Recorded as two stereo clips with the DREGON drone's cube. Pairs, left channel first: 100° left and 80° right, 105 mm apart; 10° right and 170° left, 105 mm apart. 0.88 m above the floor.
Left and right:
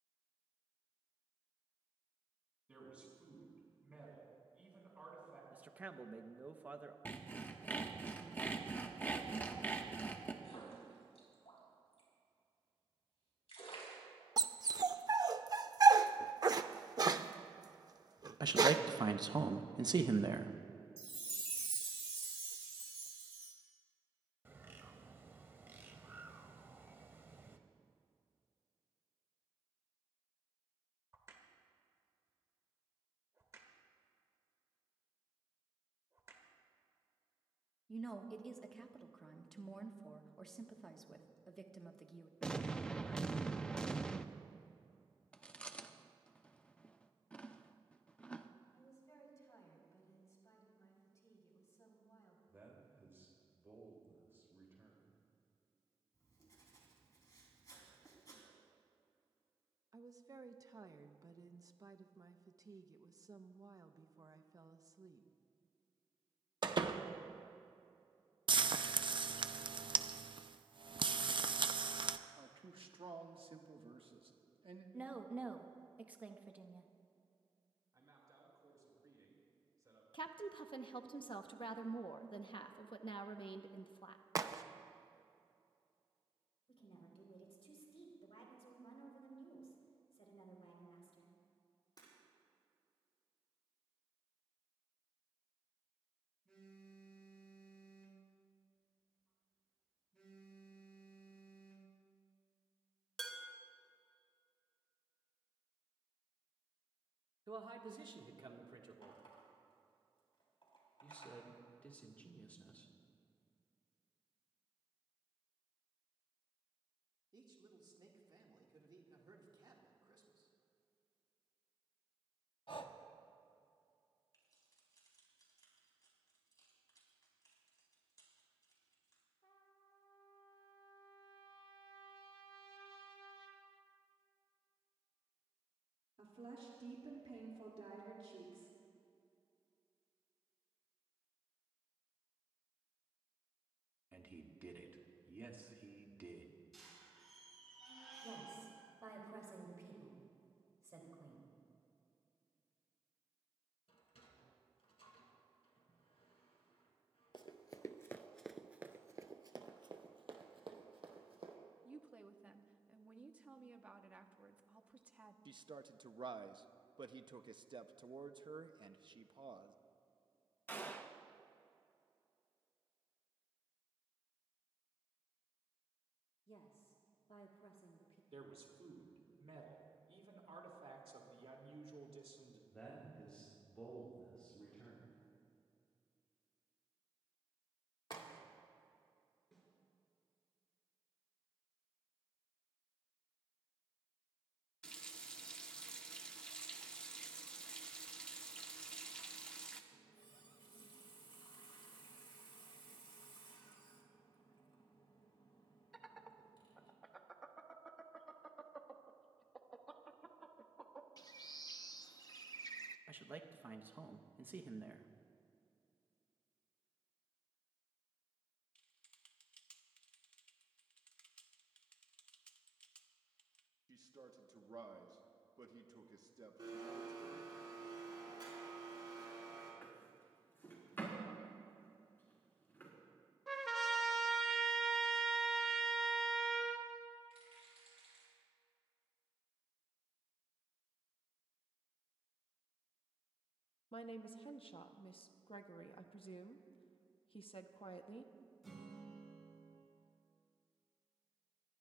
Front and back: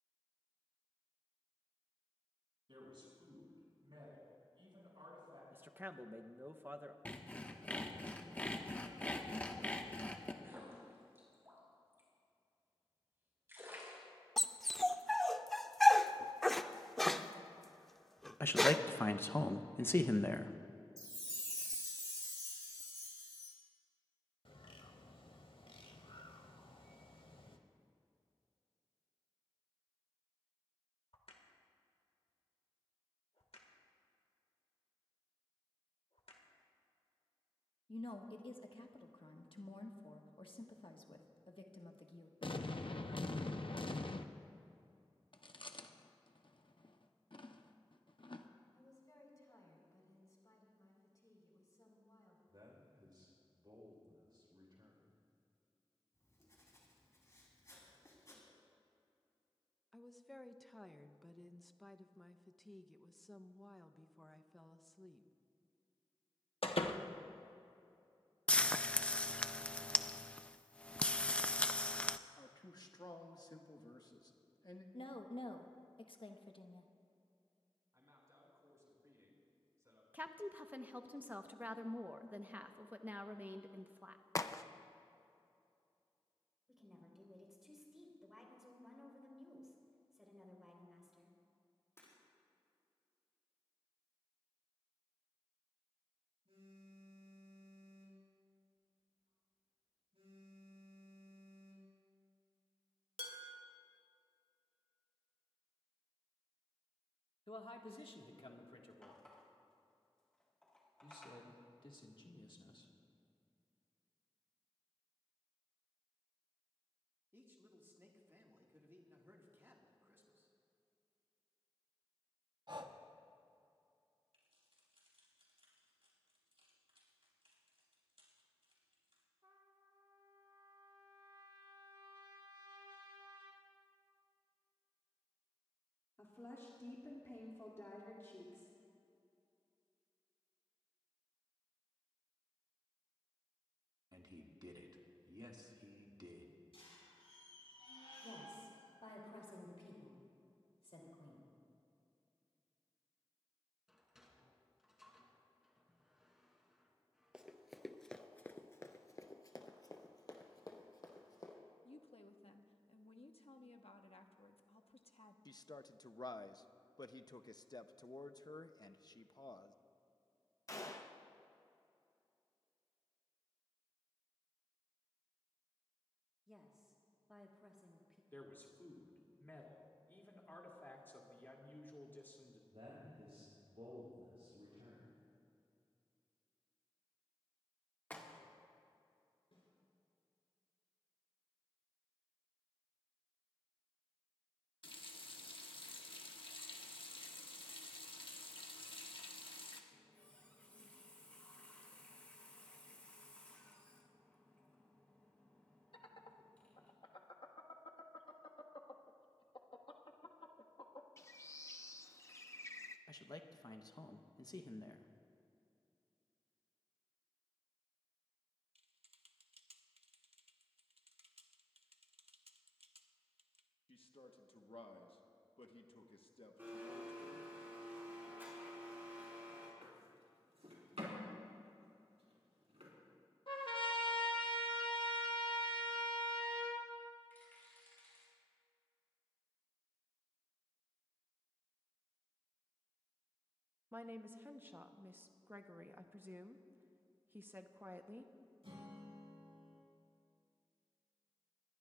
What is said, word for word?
There was food, metal, even artifacts. Mister Campbell made no farther... I should like to find his home and see him there. You know, it is a capital crime to mourn for or sympathize with a victim of the guillotine. I was very tired, but in spite of my fatigue, it was some while before I fell asleep. Are two strong, simple verses. And no, no, exclaimed Virginia. I mapped out a course of reading, set up... Captain Puffin helped himself to rather more than half of what now remained in the flat. We can never do it. It's too steep. The wagons will run over the mules, said another wagon master. To a high position had come the principal. You said disingenuousness. Each little snake family could have eaten a herd of cattle at Christmas. A flush deep and painful dyed her cheeks. And he did it. Yes, he did. Yes, by oppressing the people, said the Queen. You play with them, and when you tell me about it afterwards, I'll pretend. She started to rise, but he took a step towards her, and she paused. Yes, by oppressing the people. There was food, metal, even artifacts of the unusual distant. That is boldness returned. I should like to find his home and see him there. She started to rise, but he took a step forward. My name is Henshaw, Miss Gregory, I presume, he said quietly.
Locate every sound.
2.7 s a man speaking: 155° right, 6 m
5.5 s a man speaking: 140° right, 0.7 m
7.0 s sawing: 50° left, 1.1 m
10.4 s a splash: 105° left, 4.5 m
14.4 s a dog barking: 95° right, 0.6 m
18.4 s a man speaking: 70° right, 0.7 m
21.0 s a chime: 120° left, 2.5 m
24.4 s a bird: 15° right, 1.1 m
31.1 s a crack: 20° right, 1.7 m
37.9 s a woman speaking: 15° left, 1.4 m
42.4 s an explosion: 20° left, 0.7 m
45.3 s chewing: 20° left, 0.7 m
48.7 s a woman speaking: 45° left, 4 m
52.5 s a man speaking: 145° right, 4 m
56.1 s writing: 45° left, 3.5 m
59.9 s a woman speaking: 100° right, 0.7 m
66.6 s a door slam: 35° right, 0.9 m
68.5 s frying: 90° right, 0.5 m
72.4 s a man speaking: 60° right, 1.4 m
74.9 s a woman speaking: 10° right, 1.1 m
77.9 s a man speaking: 135° right, 4.5 m
80.1 s a woman speaking: 100° left, 0.9 m
84.3 s a crack: 50° right, 0.5 m
86.7 s a woman speaking: 85° left, 4 m
92.0 s breaking glass: 55° left, 7 m
96.5 s a phone buzzing: straight behind, 7.5 m
103.2 s dishes clattering: 175° right, 2 m
107.5 s a man speaking: 40° right, 1.6 m
109.0 s a running tap: 70° left, 3.5 m
111.0 s a man speaking: 25° left, 1.7 m
117.3 s a man speaking: 125° right, 1.8 m
122.7 s breathing: 130° left, 0.9 m
124.3 s keys jangling: 150° left, 4 m
129.4 s a trumpet: 120° left, 2.5 m
136.2 s a woman speaking: 75° right, 2.5 m
144.1 s a man speaking: 145° right, 1.8 m
146.7 s a squeak: 10° left, 7.5 m
148.2 s a woman speaking: 20° right, 3 m
153.9 s a sliding door: 85° left, 3 m
157.3 s running footsteps: 90° left, 1.2 m; by 161.6 s 60° right, 2.5 m
161.8 s a woman speaking: 5° right, 1.0 m
165.4 s a man speaking: 55° right, 0.6 m
170.7 s a gunshot: 35° left, 0.8 m
176.5 s a woman speaking: 85° left, 1.3 m
178.3 s a man speaking: 80° right, 2.5 m
182.7 s a man speaking: straight behind, 5 m
188.1 s a crack: 60° left, 1.7 m
189.5 s a snare drum: 10° left, 6 m
194.8 s a running tap: 20° left, 1.1 m
199.9 s a running tap: 65° left, 2.5 m
205.9 s laughter: 10° left, 1.4 m
211.2 s a bird: 50° left, 0.6 m
213.1 s a man speaking: 20° right, 0.8 m
218.8 s typing on a keyboard: 175° left, 0.8 m
223.9 s a man speaking: 30° right, 1.1 m
226.6 s a blender: 120° right, 5 m
229.8 s a drawer: 170° left, 4 m
233.5 s a trumpet: 10° left, 1.3 m
237.3 s a rattle: 80° right, 7.5 m
243.9 s a woman speaking: 105° left, 0.8 m
248.6 s a guitar: 170° right, 5.5 m